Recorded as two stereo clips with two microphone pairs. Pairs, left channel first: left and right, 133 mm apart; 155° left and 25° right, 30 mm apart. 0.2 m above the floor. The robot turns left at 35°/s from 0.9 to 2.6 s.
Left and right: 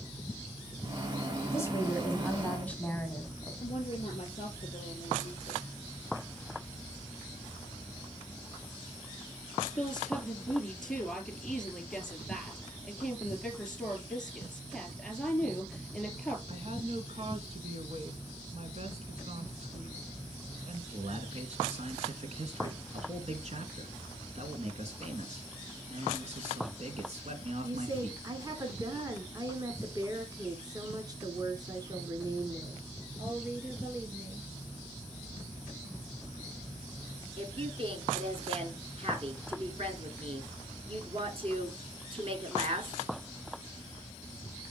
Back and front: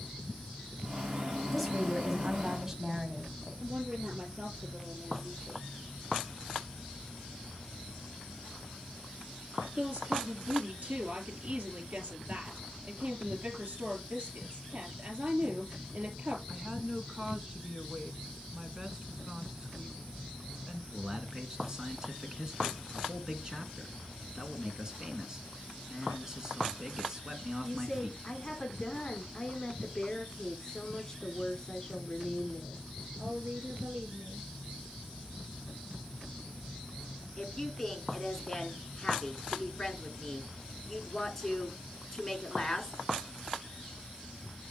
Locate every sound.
1.5 s a woman speaking: 70° left, 1.7 m; by 3.5 s 35° left, 1.7 m
3.6 s a woman speaking: 45° left, 4 m
9.8 s a woman speaking: 5° left, 4 m
16.5 s a woman speaking: 80° right, 1.7 m
20.9 s a man speaking: 90° right, 2.5 m
27.6 s a woman speaking: 140° right, 1.5 m
33.2 s a woman speaking: 10° right, 2.5 m
37.4 s a woman speaking: 125° right, 2.5 m